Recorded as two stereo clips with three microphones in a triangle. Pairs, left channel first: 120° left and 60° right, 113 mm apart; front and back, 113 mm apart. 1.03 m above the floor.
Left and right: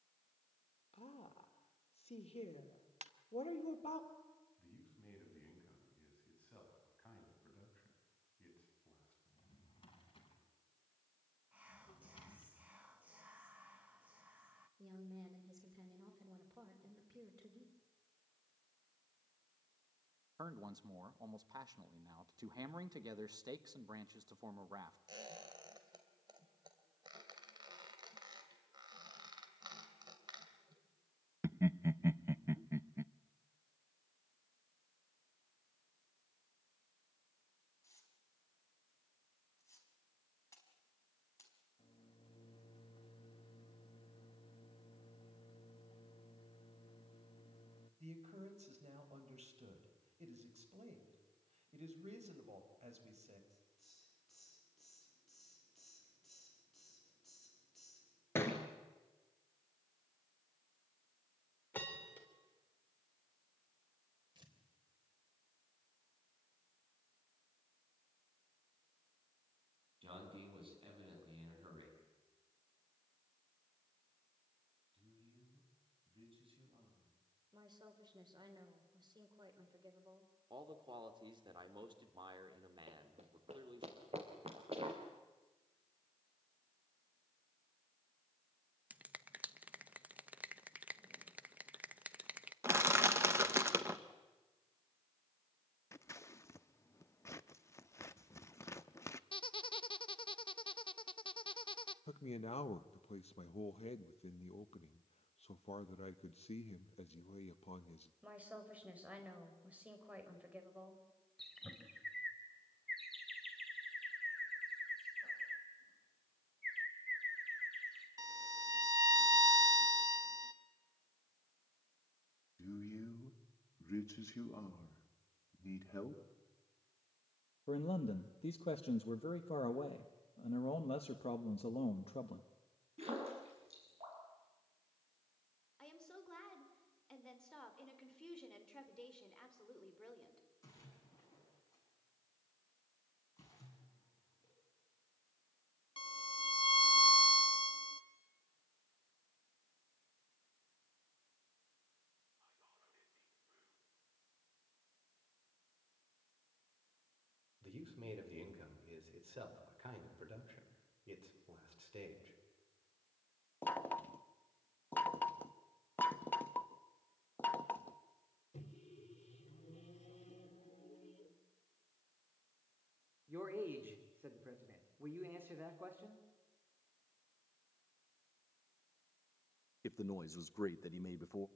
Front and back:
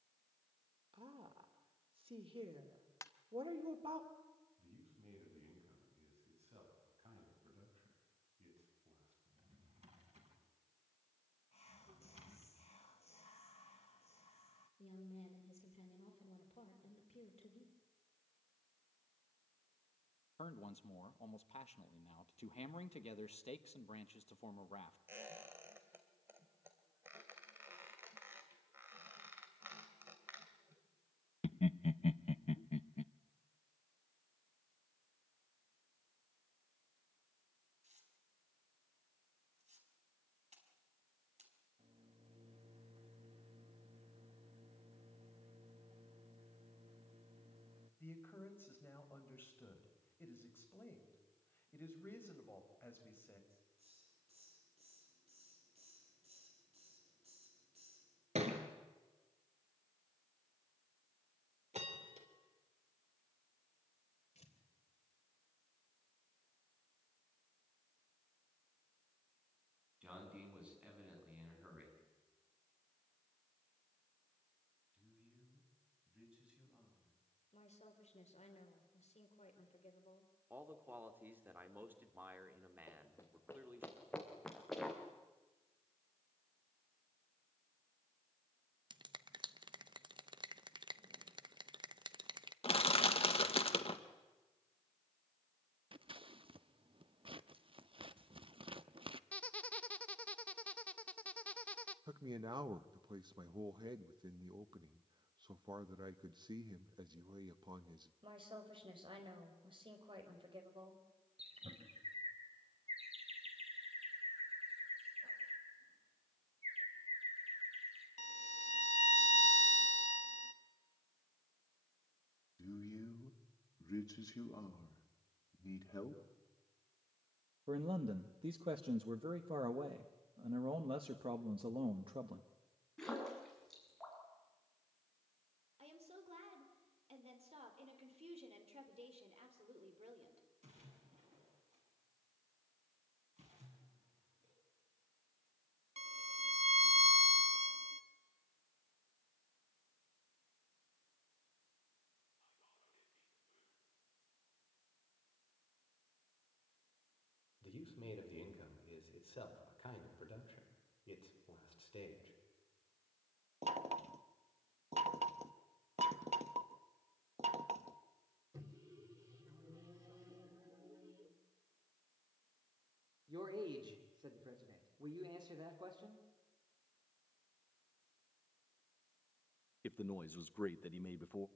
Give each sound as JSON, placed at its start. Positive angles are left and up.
{"t": 0.9, "sound": "a woman speaking", "azimuth_deg": 145, "distance_m": 3.0}
{"t": 3.0, "sound": "a ringtone", "azimuth_deg": -65, "distance_m": 0.9}
{"t": 4.6, "sound": "a man speaking", "azimuth_deg": -160, "distance_m": 8.0}
{"t": 9.3, "sound": "a drawer", "azimuth_deg": 160, "distance_m": 5.0}
{"t": 11.5, "sound": "whispering", "azimuth_deg": 15, "distance_m": 0.8}
{"t": 14.8, "sound": "a woman speaking", "azimuth_deg": -5, "distance_m": 4.0}
{"t": 20.4, "sound": "a man speaking", "azimuth_deg": -5, "distance_m": 1.2}
{"t": 25.1, "sound": "a squeak", "azimuth_deg": -110, "distance_m": 2.5}
{"t": 31.4, "sound": "laughter", "azimuth_deg": 5, "distance_m": 0.6}
{"t": 37.8, "sound": "tearing paper", "azimuth_deg": -175, "distance_m": 4.5}
{"t": 41.8, "sound": "a microwave", "azimuth_deg": 155, "distance_m": 1.5}
{"t": 48.0, "sound": "a man speaking", "azimuth_deg": -70, "distance_m": 5.0}
{"t": 53.5, "sound": "a hiss", "azimuth_deg": -150, "distance_m": 7.5}
{"t": 58.4, "sound": "a thud", "azimuth_deg": -170, "distance_m": 3.5}
{"t": 61.7, "sound": "a bell", "azimuth_deg": -165, "distance_m": 4.0}
{"t": 64.3, "sound": "tearing paper", "azimuth_deg": -15, "distance_m": 3.5}
{"t": 70.0, "sound": "a man speaking", "azimuth_deg": -100, "distance_m": 8.5}
{"t": 74.9, "sound": "a man speaking", "azimuth_deg": -100, "distance_m": 9.0}
{"t": 77.5, "sound": "a woman speaking", "azimuth_deg": -10, "distance_m": 3.5}
{"t": 80.5, "sound": "a man speaking", "azimuth_deg": -105, "distance_m": 2.5}
{"t": 82.9, "sound": "running footsteps", "azimuth_deg": -60, "distance_m": 3.5}
{"t": 88.9, "sound": "a finger snap", "azimuth_deg": -135, "distance_m": 0.7}
{"t": 92.6, "sound": "crushing", "azimuth_deg": 5, "distance_m": 1.4}
{"t": 95.9, "sound": "scissors", "azimuth_deg": 175, "distance_m": 0.6}
{"t": 99.3, "sound": "a squeak", "azimuth_deg": 75, "distance_m": 0.7}
{"t": 102.1, "sound": "a man speaking", "azimuth_deg": 135, "distance_m": 0.8}
{"t": 108.2, "sound": "a woman speaking", "azimuth_deg": -135, "distance_m": 4.5}
{"t": 111.4, "sound": "a bird", "azimuth_deg": -150, "distance_m": 4.0}
{"t": 118.2, "sound": "a violin", "azimuth_deg": 0, "distance_m": 1.1}
{"t": 122.6, "sound": "a man speaking", "azimuth_deg": 55, "distance_m": 1.5}
{"t": 127.7, "sound": "a man speaking", "azimuth_deg": 145, "distance_m": 1.1}
{"t": 133.0, "sound": "a splash", "azimuth_deg": -85, "distance_m": 8.0}
{"t": 135.8, "sound": "a woman speaking", "azimuth_deg": -155, "distance_m": 4.5}
{"t": 140.6, "sound": "a splash", "azimuth_deg": 180, "distance_m": 8.5}
{"t": 146.0, "sound": "a violin", "azimuth_deg": 160, "distance_m": 1.1}
{"t": 152.4, "sound": "whispering", "azimuth_deg": 0, "distance_m": 3.0}
{"t": 157.6, "sound": "a man speaking", "azimuth_deg": -30, "distance_m": 5.0}
{"t": 163.6, "sound": "knocking", "azimuth_deg": -165, "distance_m": 0.9}
{"t": 168.5, "sound": "a microwave", "azimuth_deg": 120, "distance_m": 2.5}
{"t": 173.3, "sound": "a man speaking", "azimuth_deg": -130, "distance_m": 3.0}
{"t": 179.8, "sound": "a man speaking", "azimuth_deg": 65, "distance_m": 0.7}